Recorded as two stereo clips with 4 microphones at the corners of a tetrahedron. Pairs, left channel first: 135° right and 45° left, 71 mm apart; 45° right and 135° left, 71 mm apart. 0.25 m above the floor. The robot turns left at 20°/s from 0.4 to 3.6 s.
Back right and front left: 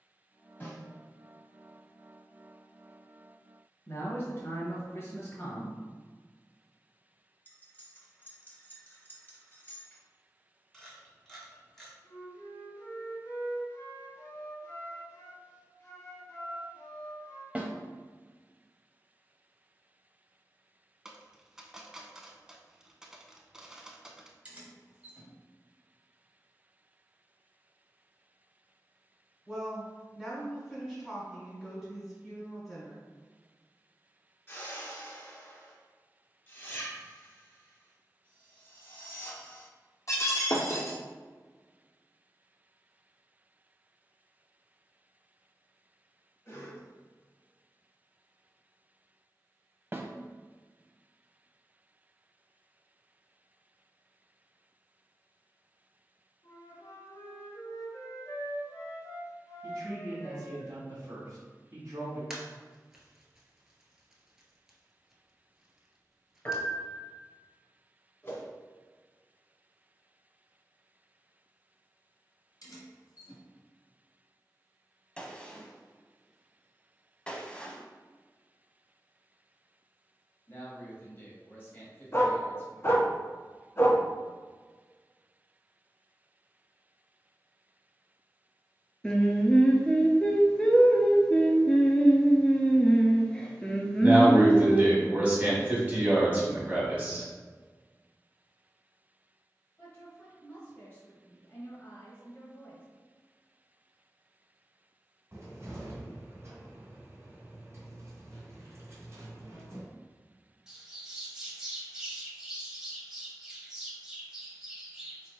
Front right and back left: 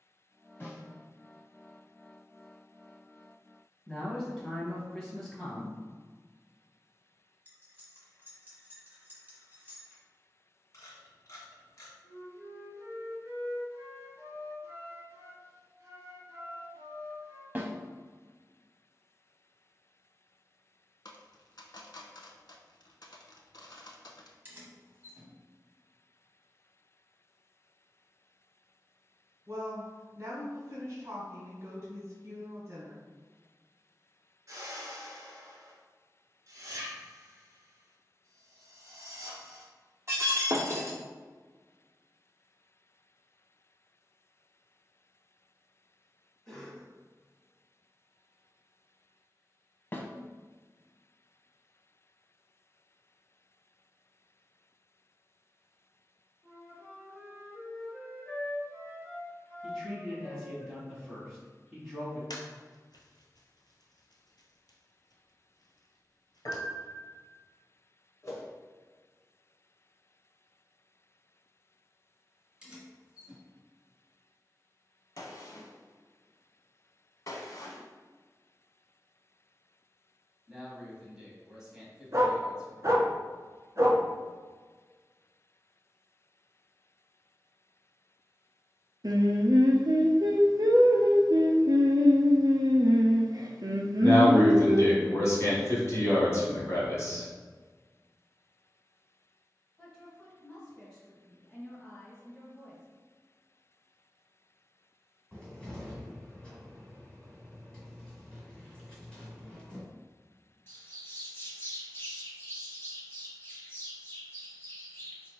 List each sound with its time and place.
0.6 s a snare drum: 85° right, 1.6 m; by 0.8 s 90° right, 1.6 m
3.9 s a man speaking: 130° right, 1.2 m
7.5 s cutlery clinking: straight behind, 0.9 m
10.7 s a camera shutter: 50° right, 1.7 m
12.0 s a flute: 175° right, 1.7 m
17.6 s a snare drum: 95° left, 0.7 m
21.1 s a dropped coin: 35° right, 0.5 m
24.4 s keys jangling: 95° left, 1.1 m
29.5 s a woman speaking: 145° left, 1.3 m
34.5 s a whoosh: 170° left, 1.3 m
40.1 s breaking glass: 175° right, 1.3 m
46.5 s a cough: 120° right, 1.3 m
49.9 s a snare drum: straight ahead, 0.5 m
56.4 s a flute: 130° right, 1.8 m
59.6 s a man speaking: 55° left, 1.2 m
62.3 s a pop: 40° right, 0.8 m
66.5 s a piano: 70° right, 1.2 m
68.2 s a whoosh: 85° right, 1.3 m
72.6 s keys jangling: 150° right, 1.6 m
75.2 s a gunshot: 60° right, 0.6 m
80.5 s a man speaking: 160° right, 1.7 m
82.1 s a dog barking: 175° left, 0.8 m
89.0 s singing: 150° left, 0.6 m
94.0 s a man speaking: 15° right, 1.7 m
99.8 s a woman speaking: 110° right, 1.1 m
105.3 s a cupboard door: 25° left, 1.8 m
110.7 s a bird: 30° right, 0.9 m